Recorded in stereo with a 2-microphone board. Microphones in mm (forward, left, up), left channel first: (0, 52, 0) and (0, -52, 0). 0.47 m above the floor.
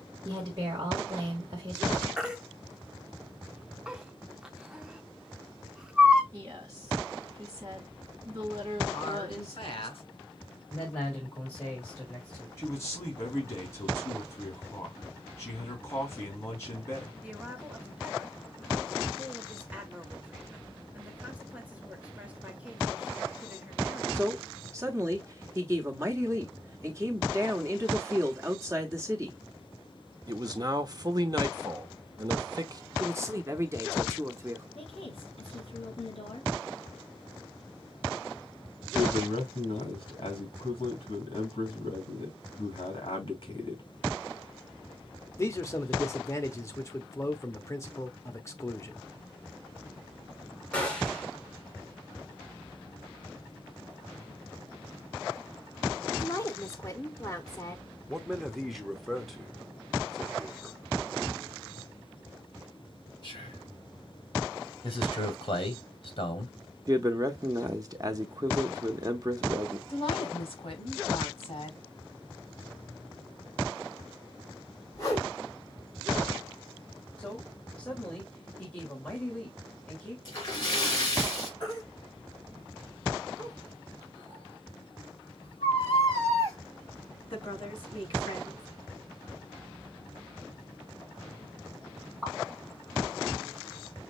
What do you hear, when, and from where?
0.2 s a woman speaking: 40° right (ahead or behind), 1.6 m
2.2 s a baby crying: 10° right (ahead or behind), 0.8 m
6.3 s a woman speaking: 40° right (ahead or behind), 1.3 m
8.9 s a woman speaking: 60° left (ahead or behind), 3 m
10.7 s a man speaking: 25° left (ahead or behind), 3 m
12.6 s a man speaking: 25° left (ahead or behind), 3.5 m
17.2 s a woman speaking: 15° right (ahead or behind), 2.0 m
24.1 s a woman speaking: 30° right (ahead or behind), 1.4 m
30.3 s a man speaking: 40° right (ahead or behind), 0.9 m
33.0 s a man speaking: 25° right (ahead or behind), 0.8 m
34.8 s a woman speaking: 60° left (ahead or behind), 4.5 m
38.9 s a man speaking: 50° left (ahead or behind), 4.5 m
45.4 s a man speaking: 25° left (ahead or behind), 1.0 m
50.7 s a gunshot: 10° left (ahead or behind), 1.9 m
56.2 s a woman speaking: 25° left (ahead or behind), 0.8 m
58.1 s a man speaking: centre (ahead or behind), 1.2 m
63.2 s whispering: 45° left (ahead or behind), 4 m
64.8 s a man speaking: 55° left (ahead or behind), 2 m
66.9 s a man speaking: 35° right (ahead or behind), 0.8 m
69.9 s a woman speaking: 55° left (ahead or behind), 3 m
74.9 s a whoosh: 35° left (ahead or behind), 5 m
77.2 s a woman speaking: 10° left (ahead or behind), 2.5 m
80.2 s a splash: 40° left (ahead or behind), 3 m
81.6 s a baby crying: 45° left (ahead or behind), 5 m
87.3 s a woman speaking: 50° left (ahead or behind), 4 m
92.2 s a pop: centre (ahead or behind), 1.8 m